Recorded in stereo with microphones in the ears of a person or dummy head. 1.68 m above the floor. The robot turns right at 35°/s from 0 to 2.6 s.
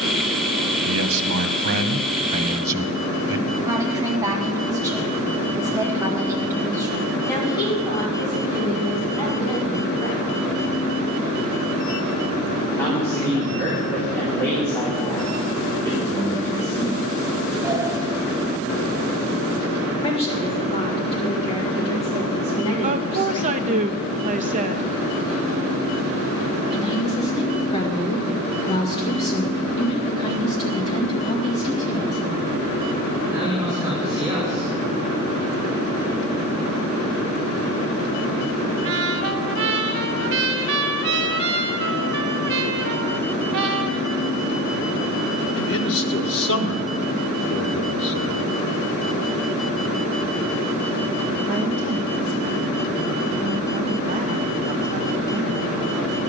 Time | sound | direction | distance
0.8 | a man speaking | 90° right | 0.7 m
3.6 | a woman speaking | 25° right (ahead or behind) | 2 m
7.3 | a woman speaking | 20° left (ahead or behind) | 4 m
12.8 | a man speaking | 10° left (ahead or behind) | 4 m
17.6 | a sliding door | 20° right (ahead or behind) | 0.6 m
20.0 | a woman speaking | 25° left (ahead or behind) | 1.8 m
22.8 | a woman speaking | 40° right (ahead or behind) | 0.7 m
26.7 | a woman speaking | 30° left (ahead or behind) | 2.5 m
33.3 | a man speaking | 20° right (ahead or behind) | 4 m
38.8 | a trumpet | 60° right (ahead or behind) | 0.9 m
45.6 | a man speaking | 65° left (ahead or behind) | 1.2 m
51.5 | a woman speaking | 40° right (ahead or behind) | 1.1 m